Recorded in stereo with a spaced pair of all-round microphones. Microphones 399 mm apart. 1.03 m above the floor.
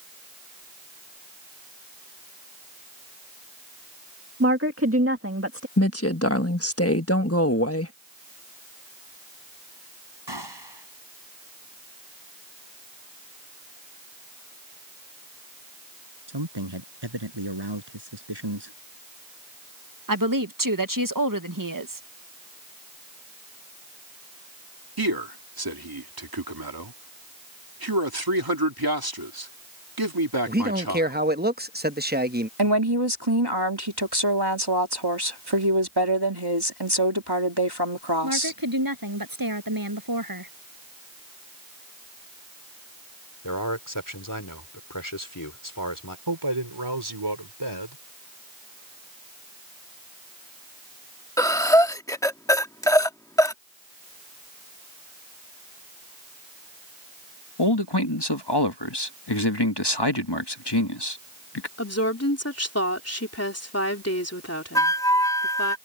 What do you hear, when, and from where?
4.4 s a woman speaking: 35° right (ahead or behind)
5.8 s a woman speaking: 35° left (ahead or behind)
10.3 s a gunshot: 75° right (ahead or behind)
16.3 s a man speaking: 85° right
20.1 s a woman speaking: 55° right (ahead or behind)
25.0 s a man speaking: 60° right (ahead or behind)
30.5 s a man speaking: 25° right (ahead or behind)
32.6 s a woman speaking: 75° right (ahead or behind)
38.2 s a woman speaking: 55° right (ahead or behind)
43.4 s a man speaking: 50° left (ahead or behind)
46.3 s a man speaking: 75° right (ahead or behind)
51.4 s breathing: 10° left (ahead or behind)
57.6 s a man speaking: 80° left
61.8 s a woman speaking: 35° left (ahead or behind)
64.8 s a flute: 10° left (ahead or behind)